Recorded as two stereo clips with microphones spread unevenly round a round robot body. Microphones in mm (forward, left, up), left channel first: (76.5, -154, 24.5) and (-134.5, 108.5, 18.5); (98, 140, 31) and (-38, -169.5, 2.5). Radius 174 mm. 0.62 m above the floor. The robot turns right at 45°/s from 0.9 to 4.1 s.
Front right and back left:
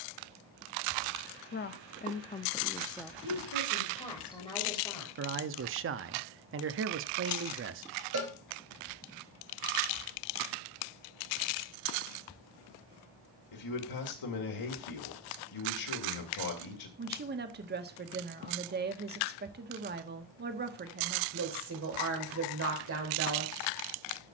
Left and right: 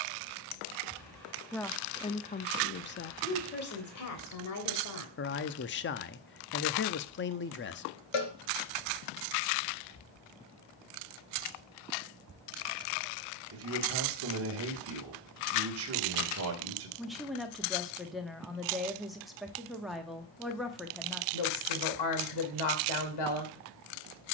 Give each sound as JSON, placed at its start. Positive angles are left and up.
{"t": 1.5, "sound": "a woman speaking", "azimuth_deg": -30, "distance_m": 0.6}
{"t": 3.2, "sound": "a woman speaking", "azimuth_deg": -15, "distance_m": 3.0}
{"t": 5.2, "sound": "a man speaking", "azimuth_deg": 110, "distance_m": 0.7}
{"t": 8.1, "sound": "a cowbell", "azimuth_deg": 75, "distance_m": 2.0}
{"t": 13.5, "sound": "a man speaking", "azimuth_deg": -70, "distance_m": 2.5}
{"t": 17.0, "sound": "a woman speaking", "azimuth_deg": 165, "distance_m": 1.3}
{"t": 21.3, "sound": "a woman speaking", "azimuth_deg": 80, "distance_m": 3.0}